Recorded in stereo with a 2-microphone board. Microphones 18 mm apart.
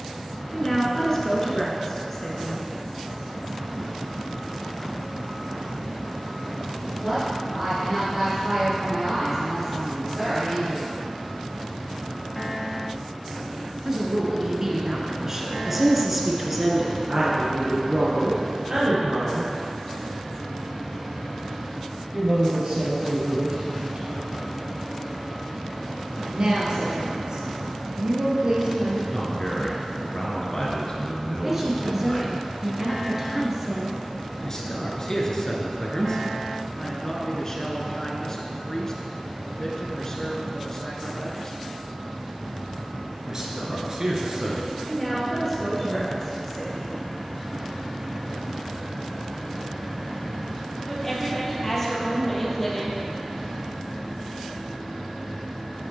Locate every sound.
0.5 s a woman speaking: 20° left (ahead or behind), 1.6 m
7.0 s a woman speaking: 20° right (ahead or behind), 2.5 m
13.8 s a woman speaking: 25° right (ahead or behind), 1.2 m
15.7 s a woman speaking: 10° right (ahead or behind), 1.3 m
17.1 s a woman speaking: 35° right (ahead or behind), 2.5 m
22.1 s a man speaking: 45° right (ahead or behind), 2.5 m
26.3 s a woman speaking: 50° right (ahead or behind), 1.9 m
29.1 s a man speaking: 35° left (ahead or behind), 1.3 m
31.4 s a woman speaking: 15° right (ahead or behind), 1.8 m
34.4 s a man speaking: 30° left (ahead or behind), 1.3 m
36.8 s a man speaking: 20° left (ahead or behind), 1.1 m
43.2 s a man speaking: 35° right (ahead or behind), 1.7 m
44.9 s a woman speaking: 20° left (ahead or behind), 2 m
50.9 s a woman speaking: 5° left (ahead or behind), 2 m